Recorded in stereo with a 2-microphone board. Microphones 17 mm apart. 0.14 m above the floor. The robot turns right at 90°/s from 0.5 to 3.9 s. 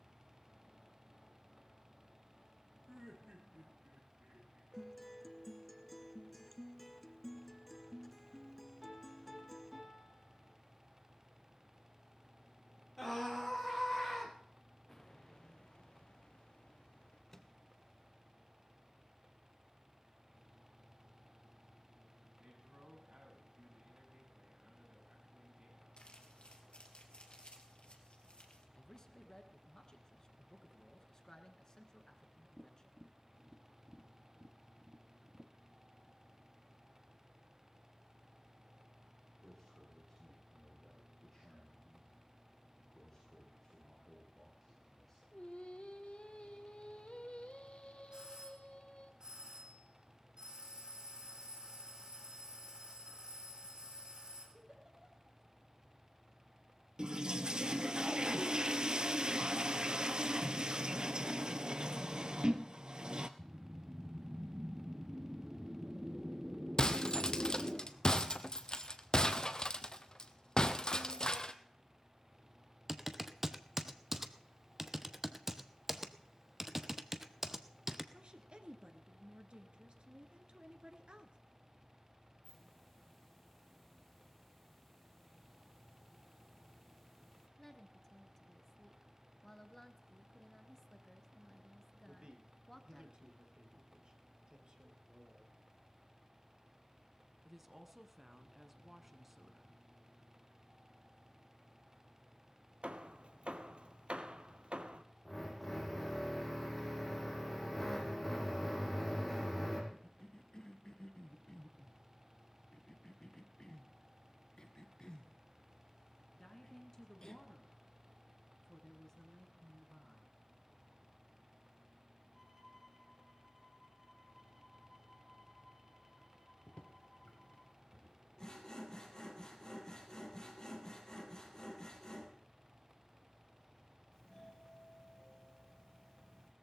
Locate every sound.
2.9 s laughter: 170° left, 6.5 m; by 4.6 s 100° right, 6.5 m
4.7 s a guitar: 15° left (ahead or behind), 1.2 m
8.8 s a piano: 5° right (ahead or behind), 6.5 m
13.0 s a scream: 15° left (ahead or behind), 8 m
14.9 s footsteps: 10° left (ahead or behind), 0.8 m; by 17.2 s 65° left (ahead or behind), 3 m
17.3 s a microwave: 25° left (ahead or behind), 1.2 m
22.4 s a man speaking: 65° right (ahead or behind), 8 m
26.0 s crumpling: 65° left (ahead or behind), 3 m
28.7 s a man speaking: 35° left (ahead or behind), 2 m
32.6 s tapping: 5° left (ahead or behind), 1.4 m
39.4 s a man speaking: 20° left (ahead or behind), 5.5 m
45.3 s singing: 75° left (ahead or behind), 1.6 m
48.1 s a doorbell: 35° right (ahead or behind), 9.5 m
54.5 s a giggle: 30° right (ahead or behind), 4 m
57.0 s a toilet flushing: 35° right (ahead or behind), 0.8 m
63.4 s a whoosh: 30° right (ahead or behind), 2.5 m
66.8 s breaking glass: 35° left (ahead or behind), 1.0 m
72.9 s typing on a keyboard: 10° right (ahead or behind), 0.9 m
78.1 s a woman speaking: 50° right (ahead or behind), 1.8 m
82.4 s a hiss: 20° left (ahead or behind), 3.5 m
87.6 s a woman speaking: 25° left (ahead or behind), 1.3 m
92.1 s a man speaking: 40° right (ahead or behind), 3 m
97.5 s a woman speaking: 5° right (ahead or behind), 1.3 m
102.8 s hammering: 65° right (ahead or behind), 1.0 m
105.2 s a drill: 5° left (ahead or behind), 5 m
109.9 s a cough: 40° left (ahead or behind), 1.9 m
116.4 s a woman speaking: 25° left (ahead or behind), 1.8 m
122.3 s a violin: 5° right (ahead or behind), 5 m
126.7 s footsteps: 70° left (ahead or behind), 1.5 m; by 128.2 s 60° left (ahead or behind), 2.5 m
128.4 s sawing: 45° left (ahead or behind), 3.5 m
134.1 s a doorbell: 25° left (ahead or behind), 9 m